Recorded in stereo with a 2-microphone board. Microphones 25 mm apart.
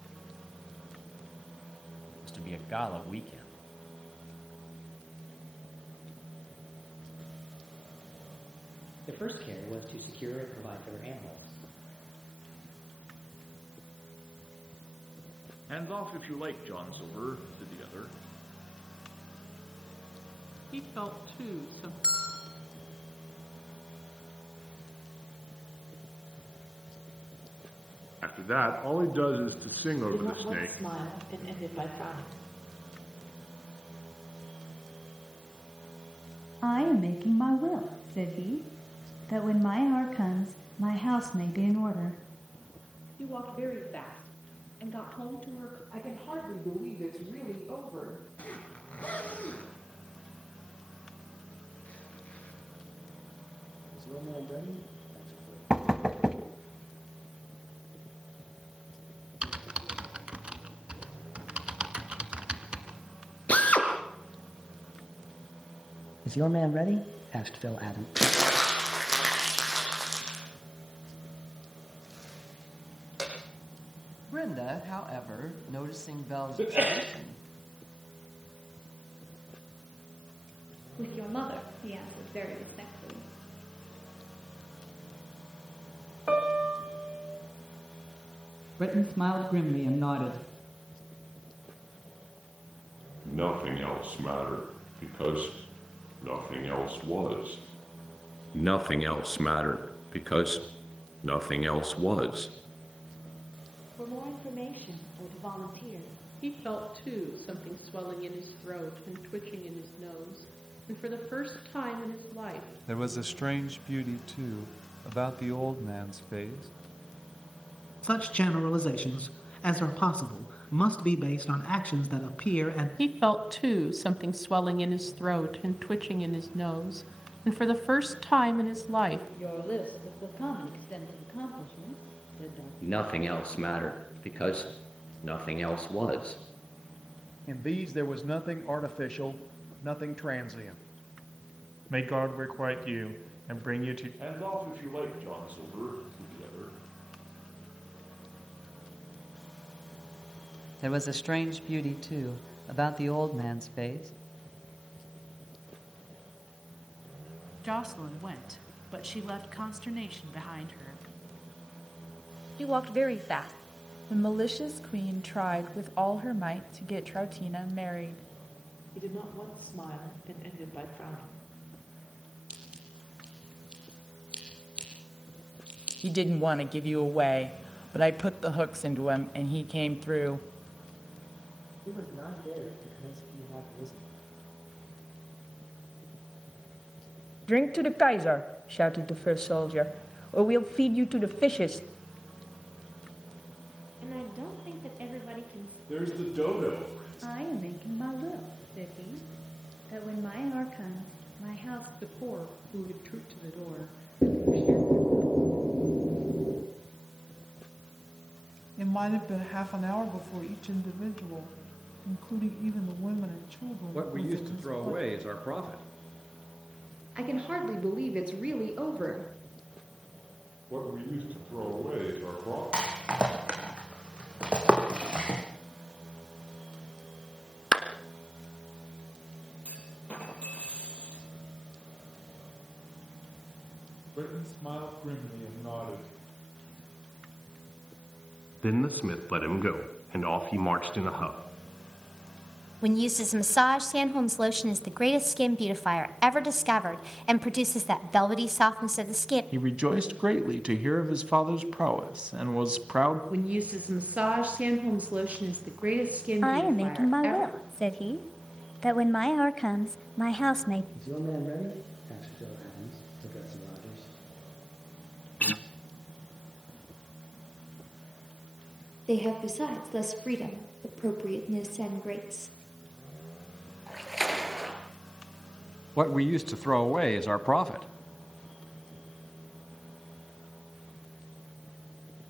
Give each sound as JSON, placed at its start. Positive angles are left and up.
{"t": 2.1, "sound": "a man speaking", "side_deg": 15, "distance_m": 1.6}
{"t": 9.1, "sound": "a man speaking", "side_deg": -75, "distance_m": 6.0}
{"t": 15.7, "sound": "a man speaking", "side_deg": -55, "distance_m": 2.5}
{"t": 20.7, "sound": "a woman speaking", "side_deg": 50, "distance_m": 2.5}
{"t": 22.0, "sound": "a bell", "side_deg": -40, "distance_m": 3.0}
{"t": 28.2, "sound": "a man speaking", "side_deg": -65, "distance_m": 2.5}
{"t": 30.1, "sound": "a woman speaking", "side_deg": 80, "distance_m": 7.5}
{"t": 36.6, "sound": "a woman speaking", "side_deg": 25, "distance_m": 1.9}
{"t": 43.2, "sound": "a woman speaking", "side_deg": 70, "distance_m": 6.5}
{"t": 45.9, "sound": "a woman speaking", "side_deg": 10, "distance_m": 8.5}
{"t": 48.4, "sound": "a zipper", "side_deg": 70, "distance_m": 4.5}
{"t": 53.9, "sound": "a man speaking", "side_deg": 0, "distance_m": 7.5}
{"t": 55.7, "sound": "knocking", "side_deg": -30, "distance_m": 1.4}
{"t": 59.4, "sound": "typing on a keyboard", "side_deg": -50, "distance_m": 1.7}
{"t": 63.5, "sound": "a drill", "side_deg": 70, "distance_m": 4.0}
{"t": 66.2, "sound": "a man speaking", "side_deg": 35, "distance_m": 1.2}
{"t": 68.2, "sound": "crumpling", "side_deg": -10, "distance_m": 8.0}
{"t": 74.3, "sound": "a woman speaking", "side_deg": -25, "distance_m": 1.7}
{"t": 76.6, "sound": "a sneeze", "side_deg": -75, "distance_m": 5.5}
{"t": 81.0, "sound": "a woman speaking", "side_deg": -55, "distance_m": 5.5}
{"t": 86.3, "sound": "a piano", "side_deg": -55, "distance_m": 2.5}
{"t": 88.8, "sound": "a man speaking", "side_deg": -40, "distance_m": 2.0}
{"t": 93.2, "sound": "a man speaking", "side_deg": -65, "distance_m": 7.0}
{"t": 98.5, "sound": "a man speaking", "side_deg": 10, "distance_m": 2.5}
{"t": 104.0, "sound": "a woman speaking", "side_deg": 65, "distance_m": 6.0}
{"t": 106.4, "sound": "a woman speaking", "side_deg": 45, "distance_m": 4.5}
{"t": 112.9, "sound": "a man speaking", "side_deg": -15, "distance_m": 1.2}
{"t": 118.0, "sound": "a man speaking", "side_deg": 50, "distance_m": 2.5}
{"t": 123.0, "sound": "a woman speaking", "side_deg": 0, "distance_m": 1.4}
{"t": 129.3, "sound": "a woman speaking", "side_deg": 70, "distance_m": 6.0}
{"t": 132.8, "sound": "a man speaking", "side_deg": 45, "distance_m": 4.0}
{"t": 137.5, "sound": "a man speaking", "side_deg": 25, "distance_m": 1.2}
{"t": 141.9, "sound": "a man speaking", "side_deg": -35, "distance_m": 1.5}
{"t": 144.2, "sound": "a man speaking", "side_deg": -75, "distance_m": 8.5}
{"t": 150.8, "sound": "a man speaking", "side_deg": 30, "distance_m": 1.3}
{"t": 157.6, "sound": "a woman speaking", "side_deg": -15, "distance_m": 2.0}
{"t": 162.6, "sound": "a woman speaking", "side_deg": -25, "distance_m": 1.1}
{"t": 164.1, "sound": "a woman speaking", "side_deg": -5, "distance_m": 1.4}
{"t": 168.9, "sound": "a woman speaking", "side_deg": 65, "distance_m": 6.5}
{"t": 172.5, "sound": "scissors", "side_deg": -40, "distance_m": 7.5}
{"t": 176.0, "sound": "a woman speaking", "side_deg": 0, "distance_m": 1.0}
{"t": 181.8, "sound": "a man speaking", "side_deg": -10, "distance_m": 9.5}
{"t": 187.5, "sound": "a woman speaking", "side_deg": 20, "distance_m": 1.0}
{"t": 194.0, "sound": "a woman speaking", "side_deg": -75, "distance_m": 4.5}
{"t": 195.9, "sound": "a man speaking", "side_deg": -25, "distance_m": 7.5}
{"t": 197.2, "sound": "a woman speaking", "side_deg": -50, "distance_m": 4.0}
{"t": 202.0, "sound": "a woman speaking", "side_deg": 50, "distance_m": 4.0}
{"t": 204.2, "sound": "knocking", "side_deg": -45, "distance_m": 3.5}
{"t": 208.8, "sound": "a woman speaking", "side_deg": -10, "distance_m": 1.8}
{"t": 213.9, "sound": "a man speaking", "side_deg": -30, "distance_m": 3.5}
{"t": 217.2, "sound": "a woman speaking", "side_deg": -50, "distance_m": 5.0}
{"t": 220.7, "sound": "a man speaking", "side_deg": -75, "distance_m": 7.0}
{"t": 222.7, "sound": "a rattle", "side_deg": -40, "distance_m": 5.0}
{"t": 227.7, "sound": "a clap", "side_deg": 35, "distance_m": 1.6}
{"t": 229.7, "sound": "a clunk", "side_deg": 70, "distance_m": 4.5}
{"t": 234.2, "sound": "a man speaking", "side_deg": -25, "distance_m": 9.5}
{"t": 238.6, "sound": "a man speaking", "side_deg": 50, "distance_m": 2.5}
{"t": 242.8, "sound": "a woman speaking", "side_deg": -10, "distance_m": 1.2}
{"t": 249.5, "sound": "a man speaking", "side_deg": -45, "distance_m": 1.6}
{"t": 253.3, "sound": "a woman speaking", "side_deg": -70, "distance_m": 4.0}
{"t": 256.4, "sound": "a woman speaking", "side_deg": 20, "distance_m": 1.0}
{"t": 260.9, "sound": "a man speaking", "side_deg": 15, "distance_m": 5.0}
{"t": 265.4, "sound": "a guitar", "side_deg": 70, "distance_m": 0.8}
{"t": 269.1, "sound": "a woman speaking", "side_deg": 10, "distance_m": 5.0}
{"t": 273.9, "sound": "a splash", "side_deg": -15, "distance_m": 4.5}
{"t": 276.0, "sound": "a man speaking", "side_deg": 25, "distance_m": 1.3}